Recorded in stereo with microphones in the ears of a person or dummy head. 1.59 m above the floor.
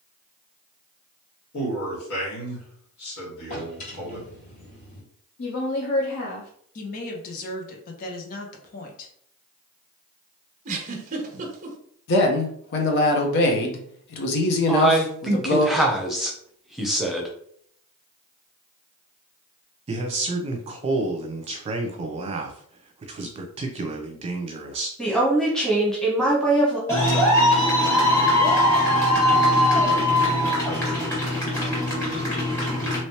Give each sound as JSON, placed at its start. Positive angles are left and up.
{"t": 1.5, "sound": "a man speaking", "side_deg": 75, "distance_m": 2.0}
{"t": 3.5, "sound": "a drawer", "side_deg": 45, "distance_m": 2.0}
{"t": 5.4, "sound": "a woman speaking", "side_deg": 85, "distance_m": 0.8}
{"t": 6.8, "sound": "a woman speaking", "side_deg": 50, "distance_m": 1.0}
{"t": 10.7, "sound": "a giggle", "side_deg": -50, "distance_m": 0.9}
{"t": 12.1, "sound": "a man speaking", "side_deg": 65, "distance_m": 0.9}
{"t": 14.7, "sound": "a man speaking", "side_deg": 5, "distance_m": 0.6}
{"t": 19.9, "sound": "a man speaking", "side_deg": -30, "distance_m": 0.6}
{"t": 25.0, "sound": "a woman speaking", "side_deg": 10, "distance_m": 0.8}
{"t": 26.9, "sound": "a clap", "side_deg": 10, "distance_m": 1.6}